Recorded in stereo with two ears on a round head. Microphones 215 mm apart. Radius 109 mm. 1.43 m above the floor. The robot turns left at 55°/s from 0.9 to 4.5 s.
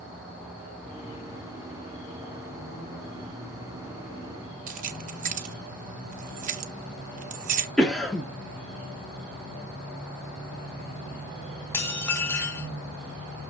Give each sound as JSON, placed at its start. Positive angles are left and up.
{"t": 4.7, "sound": "keys jangling", "side_deg": -35, "distance_m": 0.8}
{"t": 7.8, "sound": "a cough", "side_deg": 0, "distance_m": 0.8}
{"t": 11.7, "sound": "dishes clattering", "side_deg": 10, "distance_m": 1.2}